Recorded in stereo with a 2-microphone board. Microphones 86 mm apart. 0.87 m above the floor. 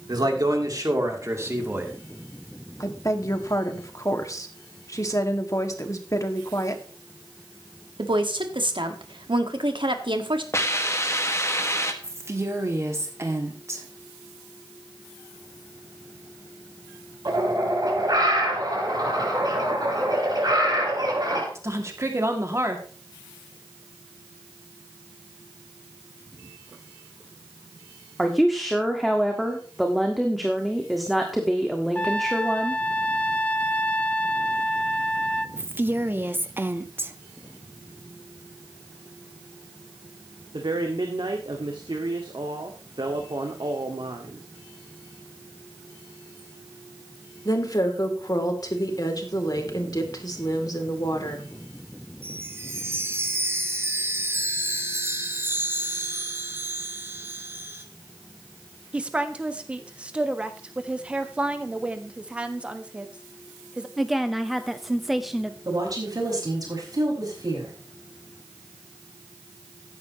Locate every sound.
0.1 s a man speaking: 55° right (ahead or behind), 3 m; by 1.9 s 25° right (ahead or behind), 2.5 m
2.8 s a woman speaking: 40° left (ahead or behind), 1.8 m
8.0 s a woman speaking: 70° right (ahead or behind), 1.6 m
10.5 s a hiss: 35° left (ahead or behind), 1.5 m
12.0 s a woman speaking: 35° right (ahead or behind), 2 m
17.2 s a bird: 50° right (ahead or behind), 4 m
21.6 s a woman speaking: 35° right (ahead or behind), 2 m
28.2 s a woman speaking: centre (ahead or behind), 1.6 m
31.9 s a trumpet: 15° left (ahead or behind), 0.8 m
35.6 s a woman speaking: 25° right (ahead or behind), 1.1 m
40.5 s a man speaking: 65° right (ahead or behind), 1.8 m
47.5 s a woman speaking: 50° left (ahead or behind), 2.5 m
52.2 s a chime: 25° right (ahead or behind), 1.5 m
58.9 s a woman speaking: 15° right (ahead or behind), 1.3 m
64.0 s a woman speaking: centre (ahead or behind), 0.8 m
65.7 s a woman speaking: 50° right (ahead or behind), 5 m